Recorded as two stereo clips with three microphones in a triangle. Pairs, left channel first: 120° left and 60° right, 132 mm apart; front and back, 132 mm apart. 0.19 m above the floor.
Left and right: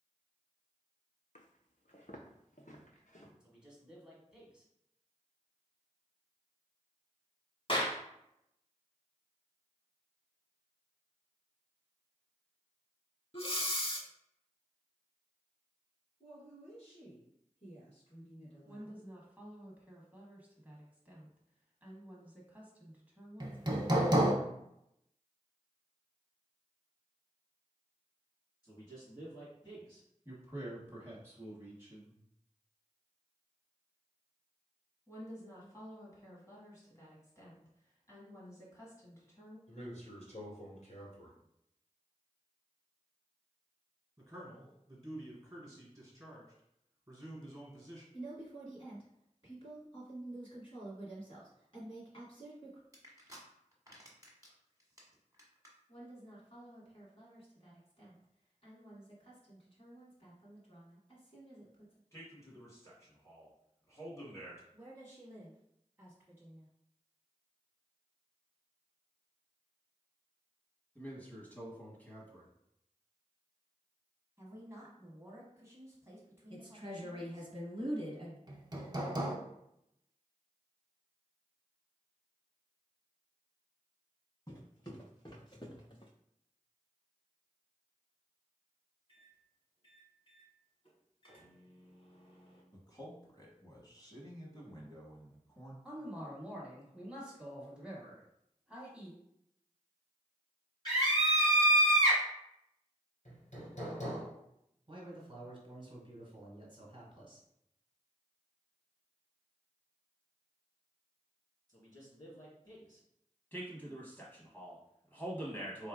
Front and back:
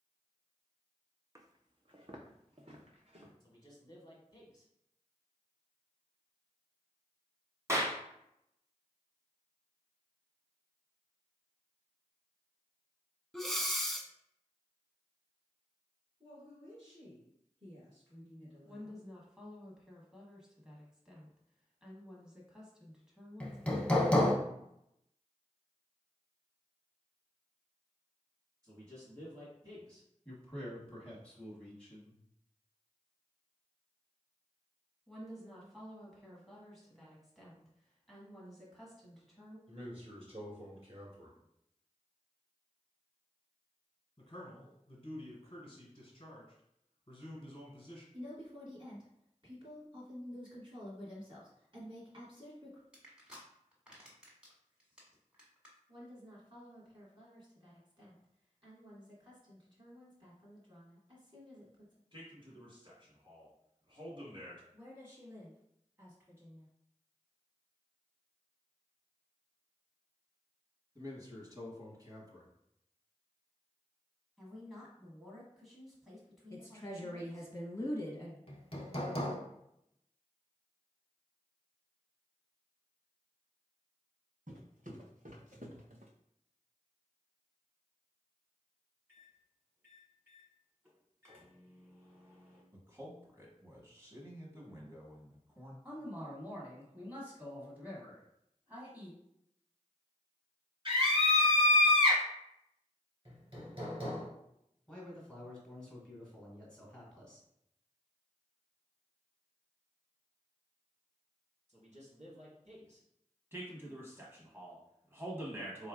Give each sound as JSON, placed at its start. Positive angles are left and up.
{"t": 1.4, "sound": "footsteps", "azimuth_deg": 115, "distance_m": 0.5}
{"t": 3.4, "sound": "a man speaking", "azimuth_deg": 20, "distance_m": 1.4}
{"t": 7.7, "sound": "a clap", "azimuth_deg": 125, "distance_m": 1.1}
{"t": 13.3, "sound": "breathing", "azimuth_deg": 90, "distance_m": 0.5}
{"t": 16.2, "sound": "a woman speaking", "azimuth_deg": 140, "distance_m": 1.8}
{"t": 18.6, "sound": "a woman speaking", "azimuth_deg": -105, "distance_m": 1.0}
{"t": 23.4, "sound": "hammering", "azimuth_deg": -75, "distance_m": 0.7}
{"t": 28.6, "sound": "a man speaking", "azimuth_deg": 150, "distance_m": 1.7}
{"t": 30.2, "sound": "a man speaking", "azimuth_deg": -60, "distance_m": 1.0}
{"t": 35.1, "sound": "a woman speaking", "azimuth_deg": 90, "distance_m": 1.7}
{"t": 39.7, "sound": "a man speaking", "azimuth_deg": 140, "distance_m": 2.0}
{"t": 44.2, "sound": "a man speaking", "azimuth_deg": 0, "distance_m": 1.6}
{"t": 48.1, "sound": "a woman speaking", "azimuth_deg": 150, "distance_m": 1.9}
{"t": 52.9, "sound": "crushing", "azimuth_deg": -100, "distance_m": 1.4}
{"t": 55.9, "sound": "a woman speaking", "azimuth_deg": 140, "distance_m": 1.8}
{"t": 62.1, "sound": "a man speaking", "azimuth_deg": 175, "distance_m": 1.9}
{"t": 64.7, "sound": "a woman speaking", "azimuth_deg": -125, "distance_m": 1.1}
{"t": 71.0, "sound": "a man speaking", "azimuth_deg": -175, "distance_m": 1.2}
{"t": 74.4, "sound": "a woman speaking", "azimuth_deg": -95, "distance_m": 1.0}
{"t": 76.5, "sound": "a woman speaking", "azimuth_deg": -55, "distance_m": 1.2}
{"t": 78.5, "sound": "hammering", "azimuth_deg": -15, "distance_m": 0.7}
{"t": 84.5, "sound": "footsteps", "azimuth_deg": 180, "distance_m": 1.9}
{"t": 89.1, "sound": "a microwave", "azimuth_deg": 115, "distance_m": 1.4}
{"t": 92.7, "sound": "a man speaking", "azimuth_deg": 135, "distance_m": 1.3}
{"t": 95.8, "sound": "a man speaking", "azimuth_deg": -130, "distance_m": 1.5}
{"t": 100.8, "sound": "a scream", "azimuth_deg": 160, "distance_m": 2.0}
{"t": 103.2, "sound": "hammering", "azimuth_deg": 135, "distance_m": 2.5}
{"t": 104.9, "sound": "a man speaking", "azimuth_deg": -80, "distance_m": 1.5}
{"t": 111.7, "sound": "a man speaking", "azimuth_deg": 175, "distance_m": 2.0}
{"t": 113.5, "sound": "a man speaking", "azimuth_deg": 160, "distance_m": 1.0}